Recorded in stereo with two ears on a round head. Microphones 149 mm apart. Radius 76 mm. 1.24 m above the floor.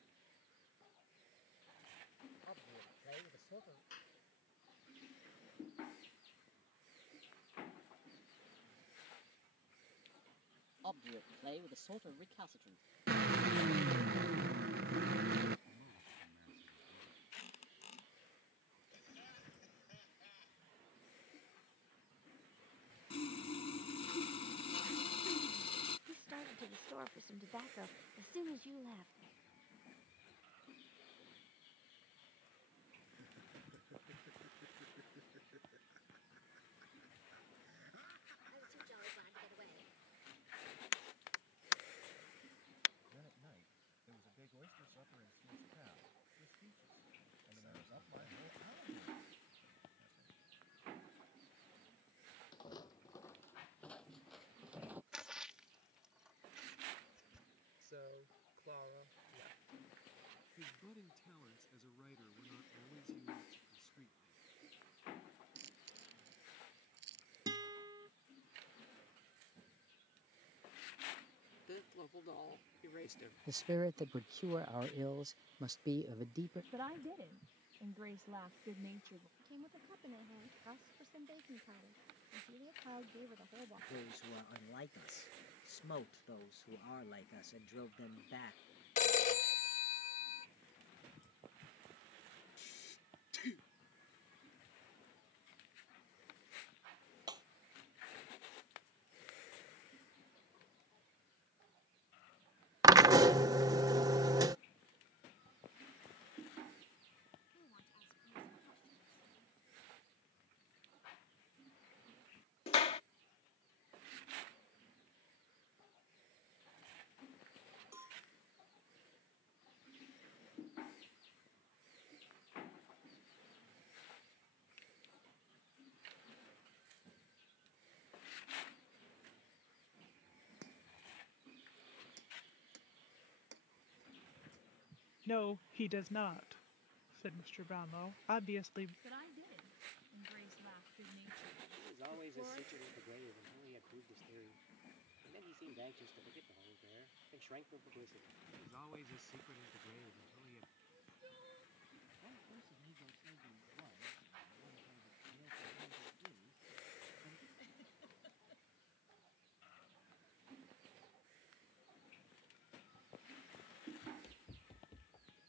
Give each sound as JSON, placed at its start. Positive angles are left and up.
{"t": 2.5, "sound": "a man speaking", "side_deg": 75}
{"t": 3.9, "sound": "a gunshot", "side_deg": 50}
{"t": 10.8, "sound": "a man speaking", "side_deg": -30}
{"t": 13.1, "sound": "a drill", "side_deg": -65}
{"t": 15.7, "sound": "a man speaking", "side_deg": -75}
{"t": 17.3, "sound": "a squeak", "side_deg": 45}
{"t": 18.9, "sound": "laughter", "side_deg": 50}
{"t": 23.1, "sound": "sawing", "side_deg": 35}
{"t": 26.1, "sound": "a woman speaking", "side_deg": -10}
{"t": 33.1, "sound": "laughter", "side_deg": -85}
{"t": 38.5, "sound": "a woman speaking", "side_deg": -65}
{"t": 40.9, "sound": "a clap", "side_deg": 75}
{"t": 43.1, "sound": "a man speaking", "side_deg": -15}
{"t": 47.5, "sound": "a man speaking", "side_deg": -55}
{"t": 52.5, "sound": "footsteps", "side_deg": 25}
{"t": 55.1, "sound": "a splash", "side_deg": -5}
{"t": 57.8, "sound": "a woman speaking", "side_deg": -50}
{"t": 60.6, "sound": "a man speaking", "side_deg": 5}
{"t": 65.5, "sound": "chewing", "side_deg": -80}
{"t": 67.5, "sound": "a guitar", "side_deg": -25}
{"t": 71.7, "sound": "a woman speaking", "side_deg": 60}
{"t": 73.5, "sound": "a man speaking", "side_deg": -25}
{"t": 76.7, "sound": "a woman speaking", "side_deg": -20}
{"t": 79.4, "sound": "a woman speaking", "side_deg": -30}
{"t": 83.9, "sound": "a man speaking", "side_deg": 65}
{"t": 89.0, "sound": "a phone ringing", "side_deg": 50}
{"t": 92.6, "sound": "breathing", "side_deg": 75}
{"t": 97.3, "sound": "breaking glass", "side_deg": -25}
{"t": 102.8, "sound": "a drill", "side_deg": -20}
{"t": 107.5, "sound": "a woman speaking", "side_deg": 35}
{"t": 112.7, "sound": "a clap", "side_deg": 35}
{"t": 117.9, "sound": "a cowbell", "side_deg": -15}
{"t": 124.8, "sound": "a finger snap", "side_deg": 15}
{"t": 130.6, "sound": "chopping", "side_deg": -85}
{"t": 135.3, "sound": "a woman speaking", "side_deg": 45}
{"t": 139.0, "sound": "a woman speaking", "side_deg": -75}
{"t": 141.8, "sound": "a man speaking", "side_deg": -40}
{"t": 148.5, "sound": "a man speaking", "side_deg": 0}
{"t": 150.8, "sound": "crying", "side_deg": -30}
{"t": 152.2, "sound": "a man speaking", "side_deg": -30}
{"t": 157.6, "sound": "a giggle", "side_deg": 85}
{"t": 164.0, "sound": "running footsteps", "side_deg": 40}